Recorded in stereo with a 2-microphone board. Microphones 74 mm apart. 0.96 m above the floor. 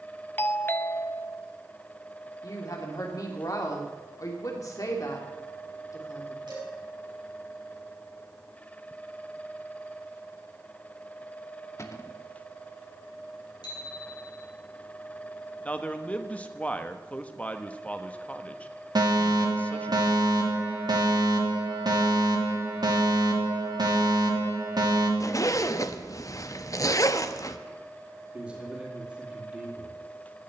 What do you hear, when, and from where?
0.4 s a doorbell: 25° left (ahead or behind), 0.7 m
2.4 s a woman speaking: 50° left (ahead or behind), 3 m
6.5 s dishes clattering: 75° right (ahead or behind), 8 m
11.8 s a cupboard door: 35° left (ahead or behind), 1.1 m
13.6 s a bicycle bell: 70° left (ahead or behind), 5 m
15.7 s a man speaking: 20° left (ahead or behind), 1.1 m
18.9 s a fire alarm: 65° right (ahead or behind), 3 m
25.2 s a zipper: 45° left (ahead or behind), 0.6 m
28.3 s a man speaking: 25° right (ahead or behind), 2.5 m